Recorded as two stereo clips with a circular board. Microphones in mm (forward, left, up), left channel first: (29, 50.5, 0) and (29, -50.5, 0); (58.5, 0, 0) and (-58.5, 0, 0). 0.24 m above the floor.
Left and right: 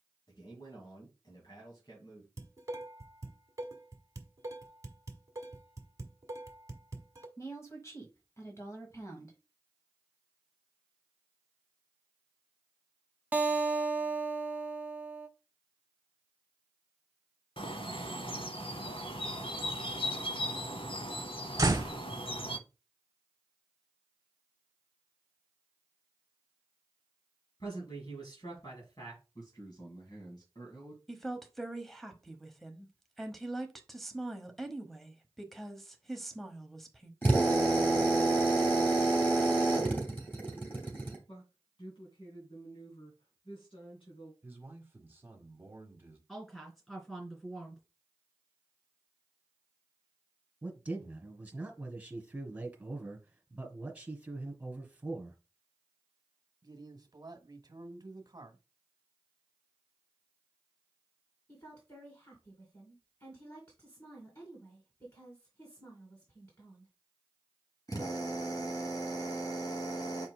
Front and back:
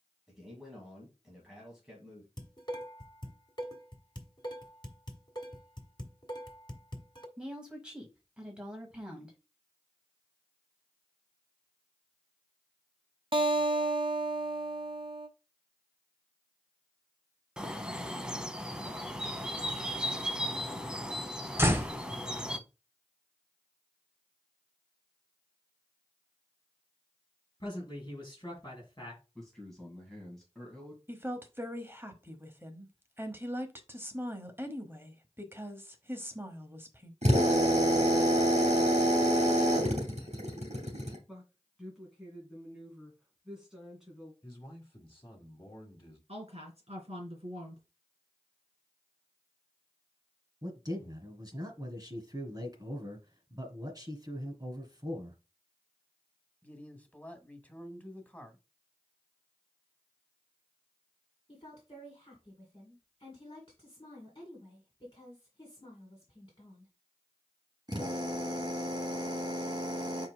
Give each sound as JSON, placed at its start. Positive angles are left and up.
{"t": 0.3, "sound": "a man speaking", "azimuth_deg": 95, "distance_m": 2.0}
{"t": 2.4, "sound": "dishes clattering", "azimuth_deg": -40, "distance_m": 1.4}
{"t": 7.4, "sound": "a woman speaking", "azimuth_deg": 105, "distance_m": 1.2}
{"t": 13.3, "sound": "a guitar", "azimuth_deg": -160, "distance_m": 0.7}
{"t": 17.6, "sound": "a bird", "azimuth_deg": 100, "distance_m": 0.6}
{"t": 21.6, "sound": "a door slam", "azimuth_deg": -120, "distance_m": 1.1}
{"t": 27.6, "sound": "a man speaking", "azimuth_deg": 50, "distance_m": 4.5}
{"t": 29.4, "sound": "a man speaking", "azimuth_deg": 85, "distance_m": 2.0}
{"t": 31.1, "sound": "a woman speaking", "azimuth_deg": 175, "distance_m": 1.0}
{"t": 37.2, "sound": "a drill", "azimuth_deg": 160, "distance_m": 3.0}
{"t": 41.3, "sound": "a woman speaking", "azimuth_deg": 95, "distance_m": 2.5}
{"t": 44.4, "sound": "a man speaking", "azimuth_deg": -25, "distance_m": 1.5}
{"t": 46.3, "sound": "a woman speaking", "azimuth_deg": 175, "distance_m": 2.5}
{"t": 50.6, "sound": "a man speaking", "azimuth_deg": -155, "distance_m": 1.7}
{"t": 56.6, "sound": "a man speaking", "azimuth_deg": -70, "distance_m": 1.2}
{"t": 61.5, "sound": "a woman speaking", "azimuth_deg": 40, "distance_m": 2.5}
{"t": 67.9, "sound": "a drill", "azimuth_deg": 135, "distance_m": 1.6}